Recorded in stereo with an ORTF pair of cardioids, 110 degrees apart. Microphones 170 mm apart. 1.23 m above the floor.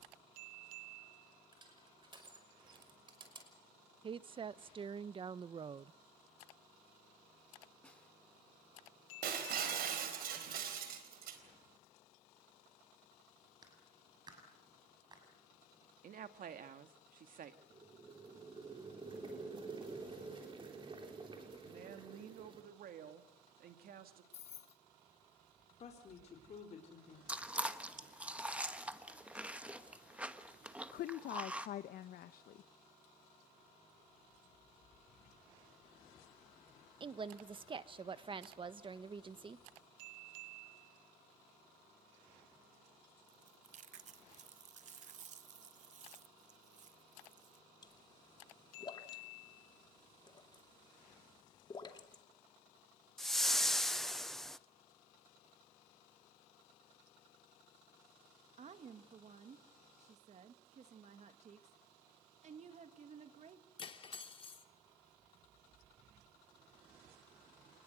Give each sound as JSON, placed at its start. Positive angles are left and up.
{"t": 1.5, "sound": "crushing", "azimuth_deg": -30, "distance_m": 6.0}
{"t": 4.0, "sound": "a woman speaking", "azimuth_deg": -30, "distance_m": 0.6}
{"t": 7.8, "sound": "a snare drum", "azimuth_deg": 5, "distance_m": 4.0}
{"t": 9.2, "sound": "breaking glass", "azimuth_deg": -65, "distance_m": 4.0}
{"t": 13.6, "sound": "a clap", "azimuth_deg": -25, "distance_m": 7.0}
{"t": 16.0, "sound": "a woman speaking", "azimuth_deg": -55, "distance_m": 1.8}
{"t": 17.7, "sound": "boiling", "azimuth_deg": -30, "distance_m": 4.5}
{"t": 21.6, "sound": "a woman speaking", "azimuth_deg": -60, "distance_m": 2.5}
{"t": 24.3, "sound": "keys jangling", "azimuth_deg": 40, "distance_m": 0.6}
{"t": 25.8, "sound": "a woman speaking", "azimuth_deg": 40, "distance_m": 4.5}
{"t": 27.3, "sound": "chewing", "azimuth_deg": -10, "distance_m": 1.2}
{"t": 30.9, "sound": "a woman speaking", "azimuth_deg": 60, "distance_m": 0.8}
{"t": 37.0, "sound": "a woman speaking", "azimuth_deg": -30, "distance_m": 1.2}
{"t": 43.3, "sound": "chewing", "azimuth_deg": -50, "distance_m": 1.0}
{"t": 47.8, "sound": "a pop", "azimuth_deg": 25, "distance_m": 2.5}
{"t": 53.2, "sound": "a whoosh", "azimuth_deg": 0, "distance_m": 0.5}
{"t": 58.6, "sound": "a woman speaking", "azimuth_deg": -45, "distance_m": 2.0}
{"t": 63.8, "sound": "cutlery clinking", "azimuth_deg": 30, "distance_m": 1.8}